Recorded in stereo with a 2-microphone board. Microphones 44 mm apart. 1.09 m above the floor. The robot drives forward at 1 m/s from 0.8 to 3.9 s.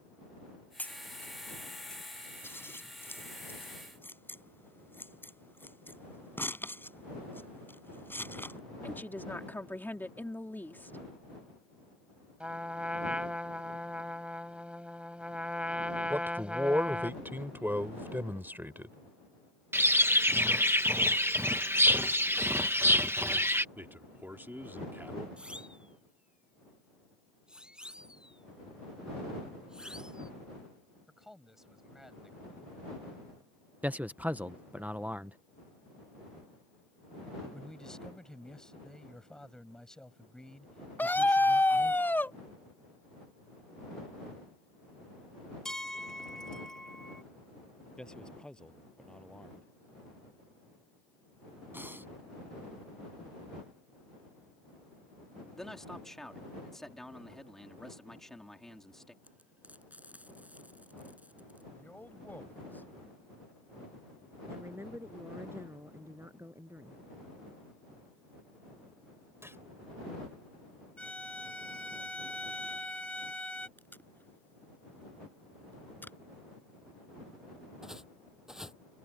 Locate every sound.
0.8 s cutlery clinking: 40° left (ahead or behind); by 2.0 s 15° left (ahead or behind)
2.4 s scissors: 60° left (ahead or behind); by 8.6 s 55° left (ahead or behind)
8.8 s a woman speaking: 50° left (ahead or behind)
12.4 s a trumpet: 25° right (ahead or behind)
16.1 s a man speaking: 50° right (ahead or behind)
19.7 s a bird: 65° right (ahead or behind)
23.8 s a man speaking: 55° right (ahead or behind)
25.4 s a siren: 25° right (ahead or behind); by 30.3 s 20° right (ahead or behind)
31.1 s a man speaking: 10° right (ahead or behind)
33.8 s a man speaking: 35° right (ahead or behind)
37.5 s a man speaking: 15° left (ahead or behind)
41.0 s a scream: 50° left (ahead or behind)
45.6 s a bell: 15° left (ahead or behind)
48.0 s a man speaking: 15° left (ahead or behind)
51.7 s breathing: 55° right (ahead or behind)
55.5 s a man speaking: 10° left (ahead or behind)
59.2 s frying: 40° right (ahead or behind)
61.7 s a man speaking: 50° left (ahead or behind)
64.5 s a woman speaking: 70° right (ahead or behind)
69.4 s a gunshot: 85° right
71.0 s a violin: 30° left (ahead or behind)
73.8 s tape being pulled: 45° left (ahead or behind)
77.8 s footsteps: 15° right (ahead or behind)